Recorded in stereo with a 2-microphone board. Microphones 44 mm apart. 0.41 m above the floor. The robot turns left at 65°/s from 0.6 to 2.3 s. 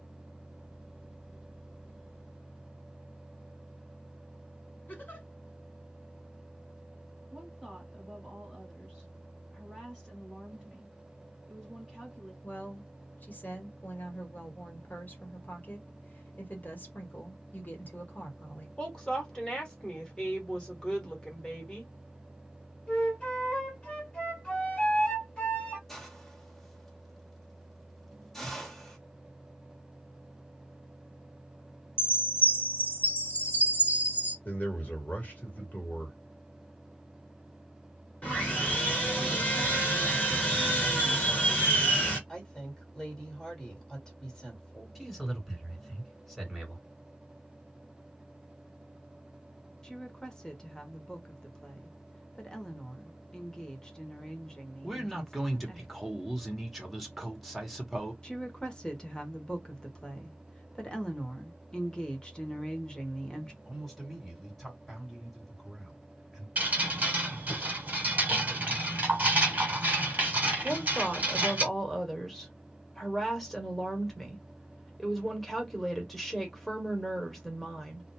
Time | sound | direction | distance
4.9 | a giggle | 45° left (ahead or behind) | 1.8 m
7.3 | a woman speaking | 10° right (ahead or behind) | 1.5 m
12.4 | a woman speaking | 45° left (ahead or behind) | 1.3 m
18.8 | a woman speaking | 20° left (ahead or behind) | 1.4 m
22.9 | a flute | 20° left (ahead or behind) | 1.7 m
25.9 | a hiss | 5° left (ahead or behind) | 1.3 m
32.0 | a chime | 50° left (ahead or behind) | 1.9 m
34.5 | a man speaking | 40° left (ahead or behind) | 1.4 m
38.2 | sawing | 30° left (ahead or behind) | 1.6 m
42.3 | a woman speaking | 15° left (ahead or behind) | 1.6 m
45.0 | a man speaking | centre (ahead or behind) | 1.9 m
49.8 | a woman speaking | 15° left (ahead or behind) | 0.9 m
54.8 | a man speaking | centre (ahead or behind) | 1.0 m
58.2 | a woman speaking | 20° left (ahead or behind) | 0.9 m
63.6 | a man speaking | 10° left (ahead or behind) | 2.0 m
66.5 | dripping | 35° right (ahead or behind) | 1.7 m
70.6 | a woman speaking | 5° left (ahead or behind) | 1.0 m